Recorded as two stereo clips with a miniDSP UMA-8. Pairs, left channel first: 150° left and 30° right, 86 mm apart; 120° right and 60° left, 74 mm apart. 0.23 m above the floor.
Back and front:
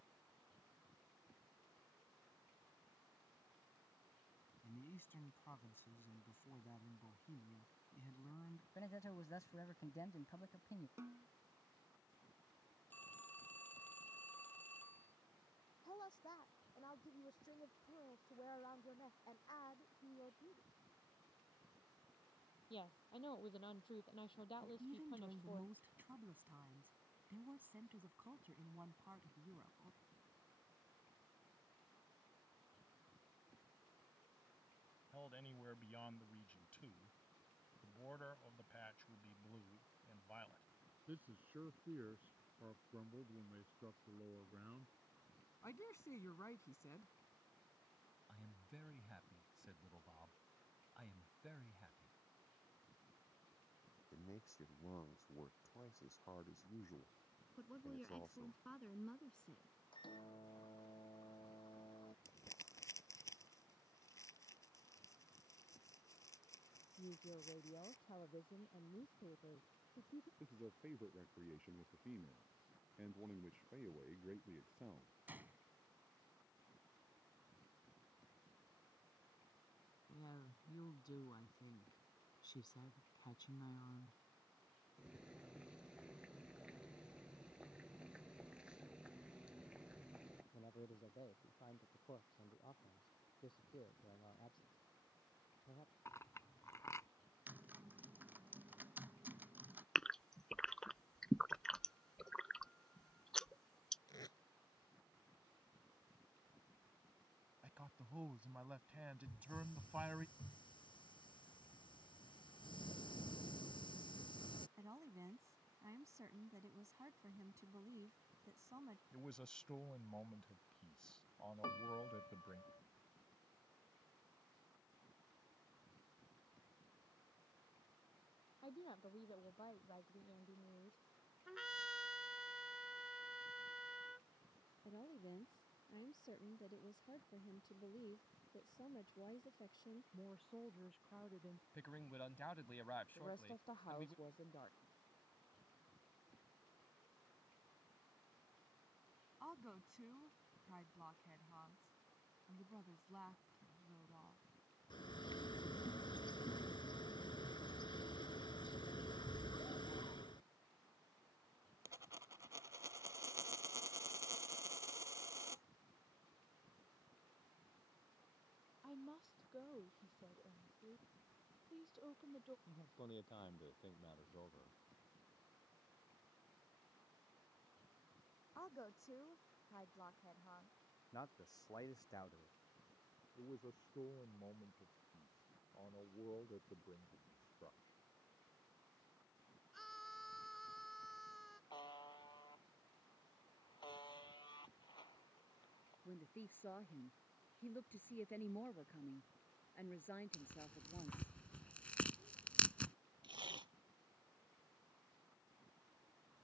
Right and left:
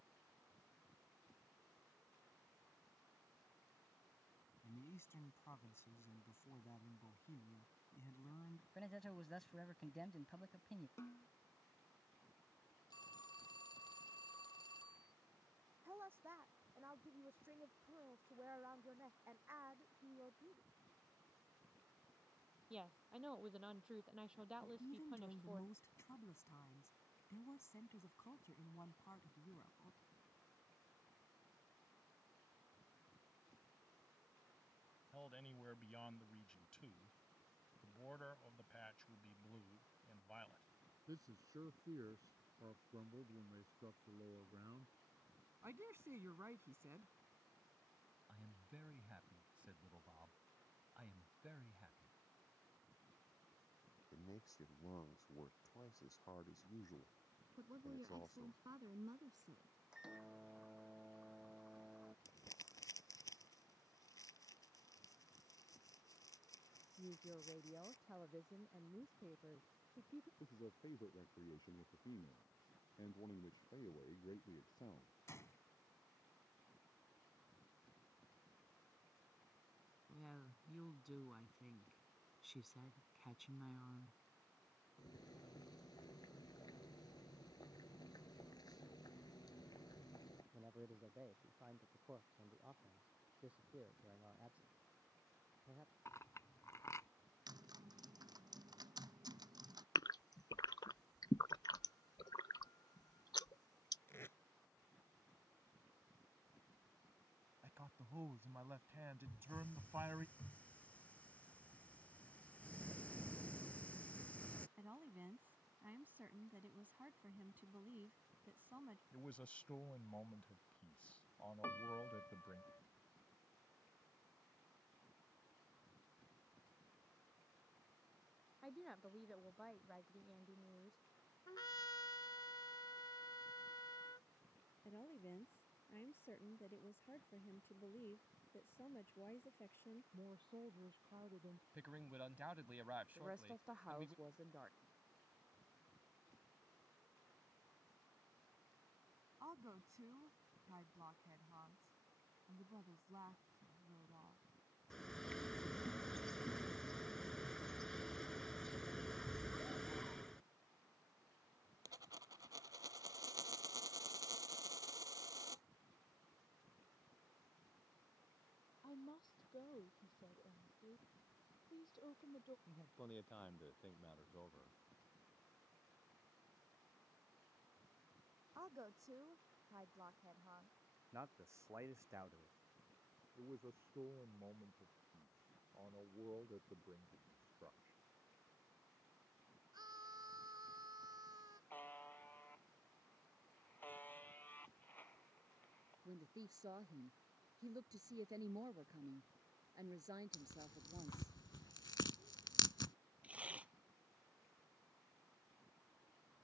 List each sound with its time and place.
4.6 s a man speaking: 155° right
8.8 s a man speaking: 155° left
11.0 s a snare drum: 80° right
12.9 s a phone ringing: 145° right
15.8 s a woman speaking: 120° left
22.7 s a woman speaking: 135° left
24.6 s a woman speaking: 90° right
35.1 s a man speaking: 175° right
41.1 s a man speaking: 35° left
45.6 s a man speaking: 105° left
48.3 s a man speaking: 45° left
54.1 s a man speaking: 155° right
57.6 s a woman speaking: 70° left
59.9 s a microwave: 140° left
62.2 s crumpling: 160° right
67.0 s a woman speaking: 140° left
70.4 s a man speaking: 110° right
75.3 s a gunshot: 90° right
80.1 s a woman speaking: 145° left
85.0 s boiling: 110° right
90.5 s a man speaking: 130° left
96.0 s a clink: 160° right
97.5 s typing on a keyboard: 40° left
100.0 s a gasp: 130° right
104.1 s tape being pulled: 175° right
107.6 s a man speaking: 30° left
109.3 s a hiss: 170° left
114.8 s a woman speaking: 5° left
119.1 s a man speaking: 145° right
121.6 s a piano: straight behind
128.6 s a woman speaking: 150° left
131.5 s a trumpet: 110° right
134.8 s a woman speaking: straight behind
140.1 s a woman speaking: 60° left
141.7 s a man speaking: 105° left
143.2 s a woman speaking: 135° left
149.4 s a woman speaking: 50° left
154.9 s a bird: 155° left
161.8 s a dropped coin: 25° left
168.8 s a woman speaking: 115° right
172.7 s a man speaking: 170° left
178.6 s a woman speaking: 100° left
181.1 s a man speaking: 110° left
183.3 s a man speaking: 115° left
189.7 s a scream: 60° left
191.7 s a buzzer: 175° left
196.1 s a woman speaking: 85° left
200.3 s tearing paper: 135° right
203.2 s tearing paper: 10° right